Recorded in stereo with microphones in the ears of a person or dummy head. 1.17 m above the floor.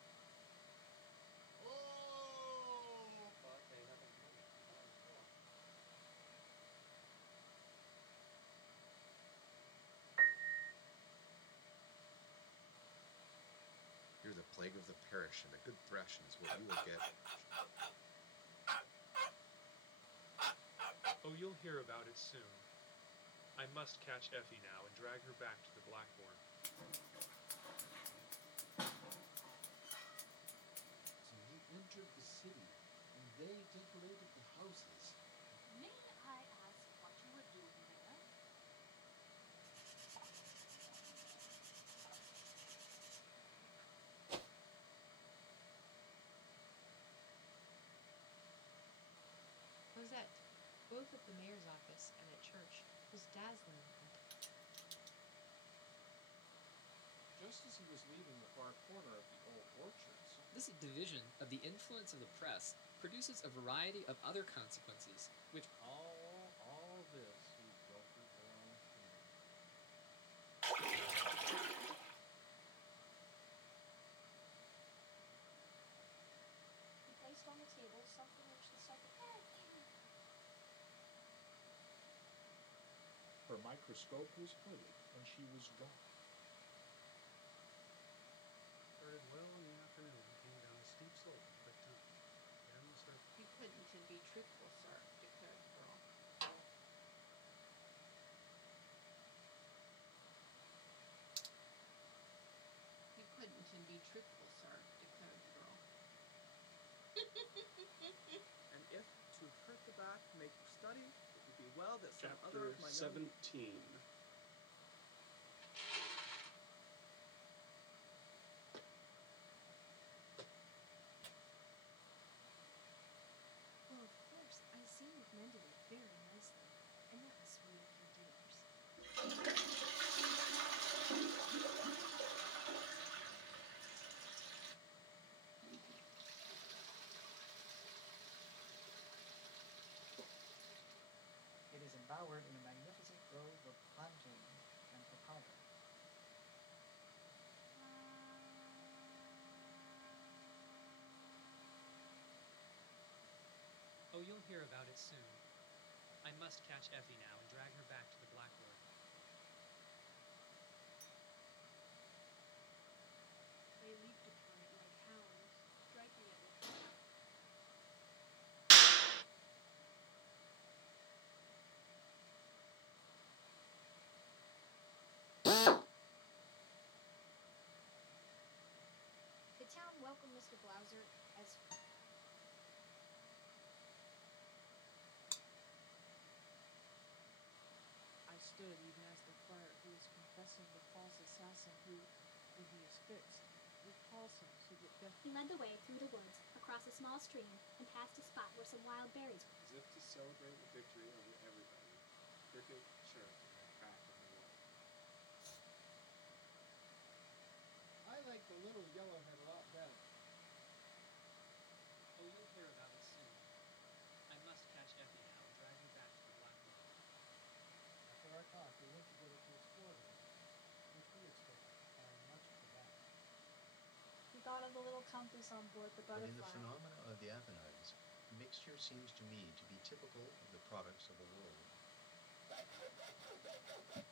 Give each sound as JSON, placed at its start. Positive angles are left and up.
{"t": 1.6, "sound": "a shout", "side_deg": -65, "distance_m": 1.4}
{"t": 3.4, "sound": "a man speaking", "side_deg": -15, "distance_m": 1.8}
{"t": 10.2, "sound": "a piano", "side_deg": -35, "distance_m": 1.0}
{"t": 14.2, "sound": "a man speaking", "side_deg": 55, "distance_m": 0.7}
{"t": 16.4, "sound": "a dog barking", "side_deg": -45, "distance_m": 1.6}
{"t": 21.2, "sound": "a man speaking", "side_deg": 5, "distance_m": 1.0}
{"t": 26.6, "sound": "scissors", "side_deg": 15, "distance_m": 0.7}
{"t": 31.2, "sound": "a man speaking", "side_deg": -60, "distance_m": 1.8}
{"t": 35.7, "sound": "a woman speaking", "side_deg": -10, "distance_m": 2.5}
{"t": 39.6, "sound": "cutlery clinking", "side_deg": -50, "distance_m": 0.8}
{"t": 44.3, "sound": "a whoosh", "side_deg": -30, "distance_m": 1.2}
{"t": 50.0, "sound": "a woman speaking", "side_deg": 40, "distance_m": 0.9}
{"t": 54.3, "sound": "a crack", "side_deg": -25, "distance_m": 1.7}
{"t": 57.4, "sound": "a man speaking", "side_deg": -30, "distance_m": 0.9}
{"t": 60.5, "sound": "a man speaking", "side_deg": 30, "distance_m": 0.6}
{"t": 65.8, "sound": "a man speaking", "side_deg": -5, "distance_m": 0.7}
{"t": 70.6, "sound": "a splash", "side_deg": -10, "distance_m": 2.5}
{"t": 77.1, "sound": "a woman speaking", "side_deg": -15, "distance_m": 2.5}
{"t": 79.2, "sound": "a child speaking", "side_deg": -15, "distance_m": 2.5}
{"t": 83.5, "sound": "a man speaking", "side_deg": -25, "distance_m": 1.1}
{"t": 89.0, "sound": "a man speaking", "side_deg": 75, "distance_m": 0.7}
{"t": 93.4, "sound": "a woman speaking", "side_deg": -30, "distance_m": 1.4}
{"t": 96.4, "sound": "a snare drum", "side_deg": -45, "distance_m": 2.5}
{"t": 101.4, "sound": "a pop", "side_deg": -30, "distance_m": 1.6}
{"t": 103.2, "sound": "a woman speaking", "side_deg": -25, "distance_m": 1.7}
{"t": 107.2, "sound": "laughter", "side_deg": -60, "distance_m": 1.3}
{"t": 108.7, "sound": "a woman speaking", "side_deg": 65, "distance_m": 0.5}
{"t": 112.2, "sound": "a man speaking", "side_deg": -30, "distance_m": 2.5}
{"t": 115.6, "sound": "crushing", "side_deg": 5, "distance_m": 1.5}
{"t": 118.7, "sound": "footsteps", "side_deg": -35, "distance_m": 2.0}
{"t": 121.2, "sound": "tearing paper", "side_deg": -40, "distance_m": 1.4}
{"t": 123.9, "sound": "a woman speaking", "side_deg": -65, "distance_m": 1.8}
{"t": 129.0, "sound": "a toilet flushing", "side_deg": -60, "distance_m": 1.2}
{"t": 135.6, "sound": "a toilet flushing", "side_deg": -40, "distance_m": 1.2}
{"t": 141.7, "sound": "a man speaking", "side_deg": -10, "distance_m": 1.2}
{"t": 147.7, "sound": "a flute", "side_deg": -45, "distance_m": 1.8}
{"t": 154.1, "sound": "a man speaking", "side_deg": -70, "distance_m": 0.6}
{"t": 161.0, "sound": "a clink", "side_deg": -10, "distance_m": 1.9}
{"t": 163.8, "sound": "a woman speaking", "side_deg": 40, "distance_m": 0.7}
{"t": 166.6, "sound": "a gunshot", "side_deg": 30, "distance_m": 0.7}
{"t": 168.7, "sound": "a clap", "side_deg": -60, "distance_m": 0.6}
{"t": 175.4, "sound": "a drill", "side_deg": 25, "distance_m": 0.5}
{"t": 179.6, "sound": "a woman speaking", "side_deg": 5, "distance_m": 1.1}
{"t": 181.7, "sound": "a guitar", "side_deg": 30, "distance_m": 1.1}
{"t": 185.3, "sound": "chewing", "side_deg": 10, "distance_m": 0.6}
{"t": 188.3, "sound": "a woman speaking", "side_deg": -5, "distance_m": 0.5}
{"t": 195.2, "sound": "a woman speaking", "side_deg": 60, "distance_m": 0.6}
{"t": 199.6, "sound": "a man speaking", "side_deg": -50, "distance_m": 2.5}
{"t": 205.4, "sound": "chopping", "side_deg": 20, "distance_m": 1.0}
{"t": 208.1, "sound": "a woman speaking", "side_deg": -60, "distance_m": 0.9}
{"t": 212.2, "sound": "a man speaking", "side_deg": -30, "distance_m": 2.0}
{"t": 218.1, "sound": "a man speaking", "side_deg": -15, "distance_m": 2.5}
{"t": 224.3, "sound": "a woman speaking", "side_deg": 20, "distance_m": 1.0}
{"t": 226.1, "sound": "a man speaking", "side_deg": 0, "distance_m": 1.4}
{"t": 232.5, "sound": "scissors", "side_deg": -40, "distance_m": 1.6}